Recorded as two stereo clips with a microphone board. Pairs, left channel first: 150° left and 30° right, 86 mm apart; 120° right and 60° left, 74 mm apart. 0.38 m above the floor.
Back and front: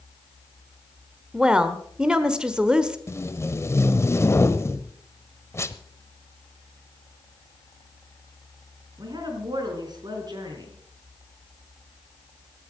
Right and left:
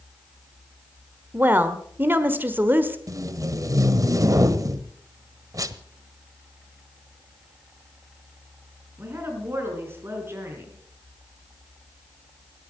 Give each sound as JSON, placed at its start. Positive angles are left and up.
{"t": 1.3, "sound": "a woman speaking", "azimuth_deg": 40, "distance_m": 1.2}
{"t": 3.1, "sound": "tape being pulled", "azimuth_deg": 95, "distance_m": 0.9}
{"t": 9.0, "sound": "a woman speaking", "azimuth_deg": 5, "distance_m": 4.5}